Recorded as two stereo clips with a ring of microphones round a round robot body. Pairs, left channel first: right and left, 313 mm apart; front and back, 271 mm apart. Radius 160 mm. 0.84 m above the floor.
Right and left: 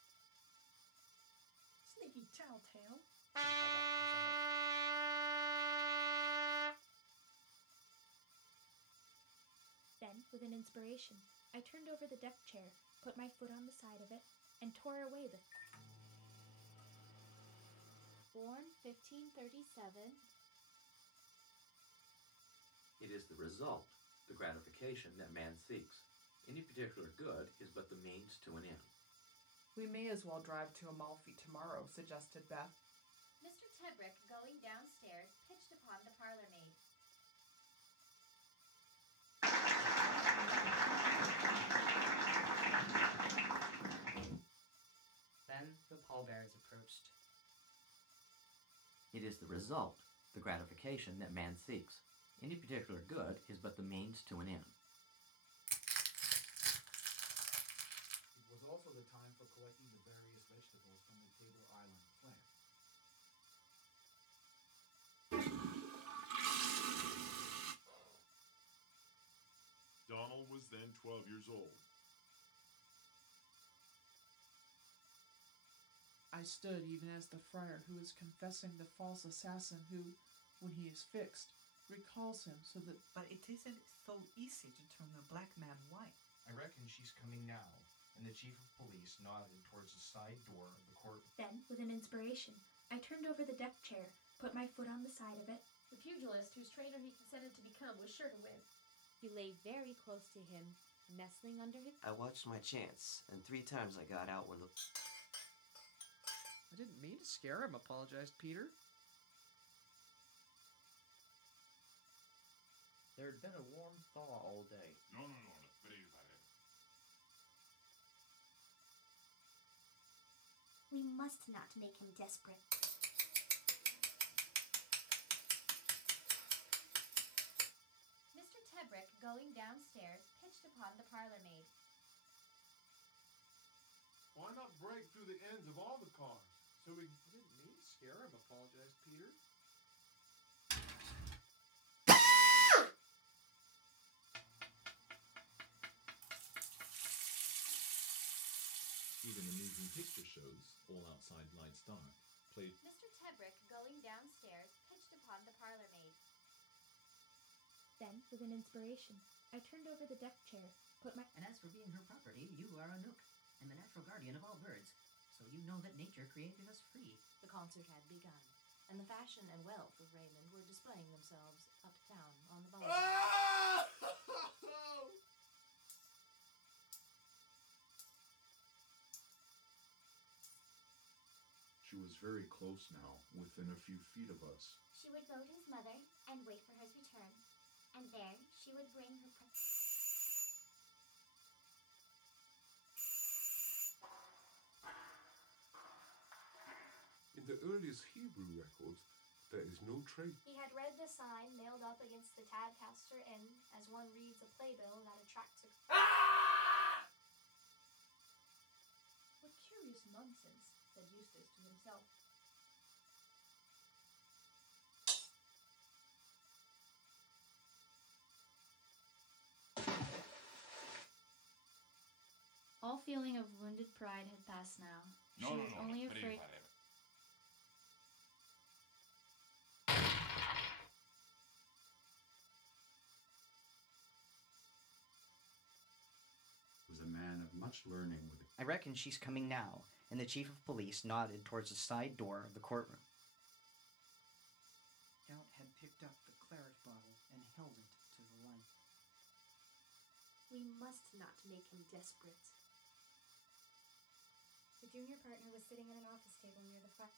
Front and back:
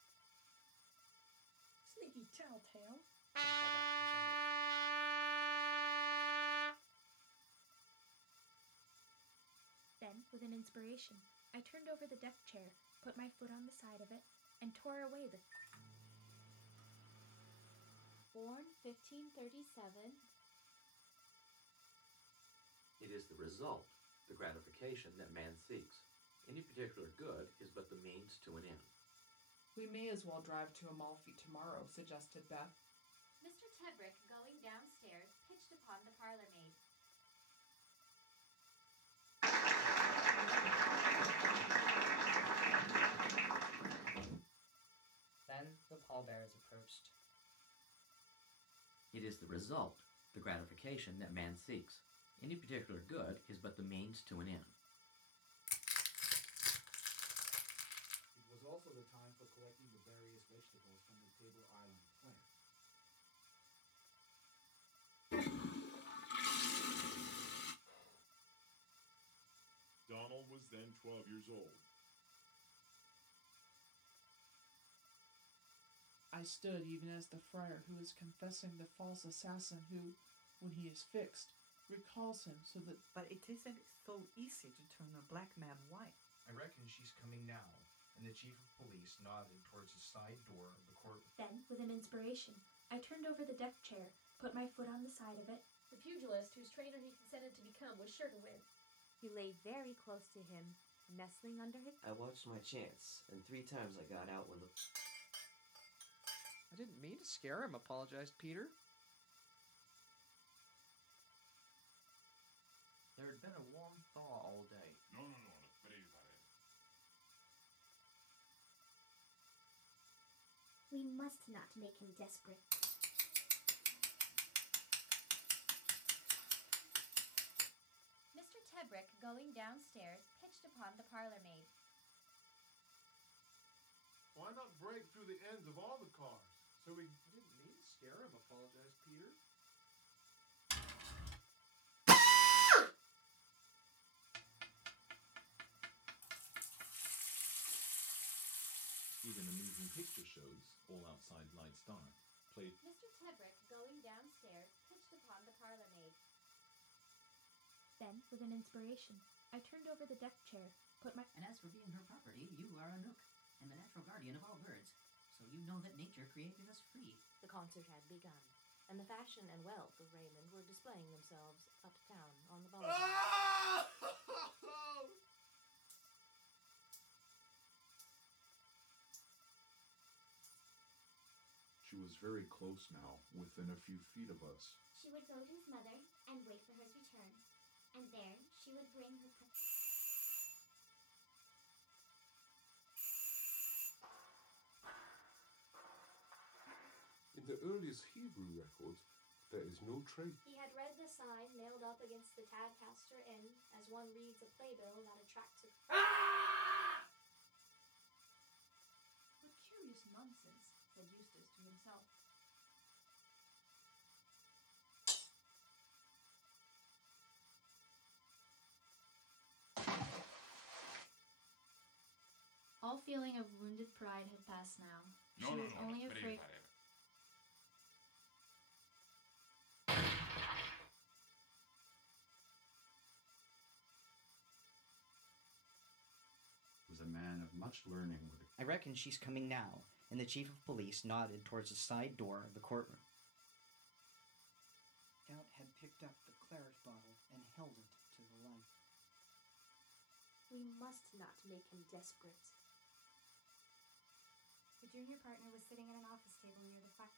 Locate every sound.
1.9 s a man speaking: 125° left, 1.3 m; by 4.3 s 15° right, 0.7 m
3.4 s a trumpet: 160° left, 0.6 m
10.0 s a woman speaking: 145° left, 0.6 m
15.5 s a microwave: 150° right, 0.9 m
18.3 s a woman speaking: 45° left, 0.6 m
23.0 s a man speaking: 140° right, 1.6 m
29.8 s a woman speaking: 15° left, 0.8 m
33.4 s a woman speaking: 155° right, 1.9 m
39.4 s a clap: 170° left, 1.3 m
45.5 s a man speaking: 65° left, 1.2 m
49.1 s a man speaking: 10° left, 0.9 m
55.7 s crushing: 35° left, 1.0 m
58.4 s a man speaking: 125° right, 1.6 m
65.3 s a toilet flushing: 50° left, 0.6 m
67.8 s whispering: 20° left, 0.7 m
70.1 s a man speaking: 125° right, 0.7 m
76.3 s a woman speaking: 130° left, 0.8 m
83.2 s a man speaking: 100° left, 1.1 m
86.5 s a man speaking: 150° right, 2 m
91.4 s a woman speaking: 150° right, 1.3 m
95.9 s a woman speaking: 135° right, 1.7 m
99.2 s a woman speaking: 65° left, 0.5 m
102.0 s a man speaking: 110° right, 0.6 m
104.8 s a clink: 150° right, 1.8 m
106.7 s a man speaking: 95° left, 0.5 m
113.2 s a man speaking: 155° right, 0.8 m
115.1 s a man speaking: 135° right, 1.9 m
120.9 s a woman speaking: 85° right, 1.1 m
122.7 s scissors: 140° left, 1.1 m
128.3 s a woman speaking: 90° left, 1.1 m
134.3 s a man speaking: 155° right, 1.8 m
137.2 s a man speaking: 135° right, 1.2 m
140.7 s tapping: 115° left, 1.5 m
142.1 s a drill: 150° left, 0.9 m
144.3 s ticking: 175° right, 0.8 m
146.2 s a running tap: 85° left, 0.7 m
149.2 s a man speaking: 85° right, 0.7 m
152.8 s a woman speaking: 100° right, 0.9 m
158.0 s a woman speaking: 150° left, 0.5 m
161.3 s a man speaking: 120° left, 1.6 m
167.4 s a woman speaking: 85° left, 1.0 m
172.8 s crying: 150° right, 2 m
175.9 s a dropped coin: 100° right, 1.2 m
181.8 s a man speaking: 135° left, 0.8 m
184.9 s a woman speaking: 120° right, 1.5 m
189.5 s a doorbell: straight behind, 1.6 m
194.0 s footsteps: 145° left, 0.9 m; by 197.2 s 90° right, 1.6 m
197.3 s a man speaking: 70° left, 0.9 m
200.4 s a woman speaking: 115° right, 1.6 m
205.9 s a scream: 95° right, 1.5 m
209.4 s a woman speaking: 165° right, 1.6 m
215.1 s breaking glass: 75° left, 1.0 m
219.8 s a splash: 165° right, 1.1 m
222.8 s a woman speaking: straight behind, 1.1 m
225.4 s a man speaking: 25° left, 0.9 m
229.9 s an explosion: 100° right, 0.8 m
236.9 s a man speaking: 145° right, 1.9 m
238.6 s a man speaking: 175° left, 0.5 m
245.3 s a man speaking: 125° left, 0.9 m
250.5 s a woman speaking: 70° left, 0.9 m
254.8 s a woman speaking: 155° left, 1.2 m